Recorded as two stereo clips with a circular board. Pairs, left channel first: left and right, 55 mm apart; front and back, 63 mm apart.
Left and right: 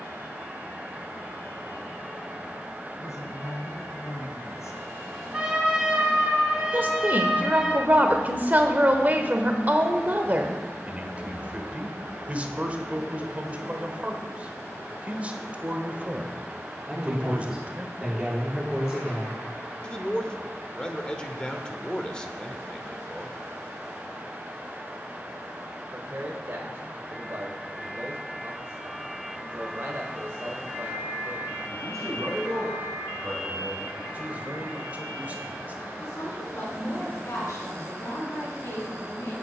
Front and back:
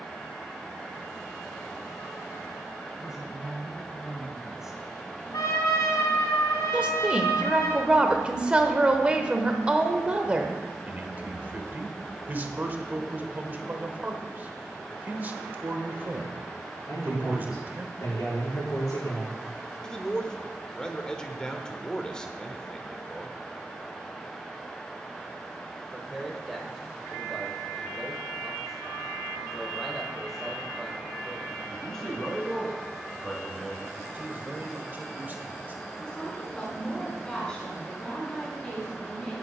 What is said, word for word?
Just think, your Uncle Robert can sell her away from her own mother. In eighteen fifty, his first book was published by the Harpers, His Tory Home, composed of Again, her voice again. To the northward, rather edging down toward us, if anything, I thought. Prepare deck, goodbye, low ox. Go right up to the southern flank of the building. You should run it over, cried the man who seems very much introduced to this. The Southern felt more attached on the long high face of the man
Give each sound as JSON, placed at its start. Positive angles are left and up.
{"t": 3.0, "sound": "a woman speaking", "azimuth_deg": 95, "distance_m": 2.5}
{"t": 5.3, "sound": "a trumpet", "azimuth_deg": -15, "distance_m": 2.0}
{"t": 6.7, "sound": "a woman speaking", "azimuth_deg": -120, "distance_m": 1.0}
{"t": 10.9, "sound": "a man speaking", "azimuth_deg": -135, "distance_m": 1.3}
{"t": 16.9, "sound": "a man speaking", "azimuth_deg": -10, "distance_m": 6.0}
{"t": 19.8, "sound": "a man speaking", "azimuth_deg": 50, "distance_m": 1.0}
{"t": 25.9, "sound": "a man speaking", "azimuth_deg": -95, "distance_m": 1.3}
{"t": 31.7, "sound": "a man speaking", "azimuth_deg": -90, "distance_m": 3.0}
{"t": 34.1, "sound": "a man speaking", "azimuth_deg": -135, "distance_m": 1.4}
{"t": 36.0, "sound": "a woman speaking", "azimuth_deg": 75, "distance_m": 4.5}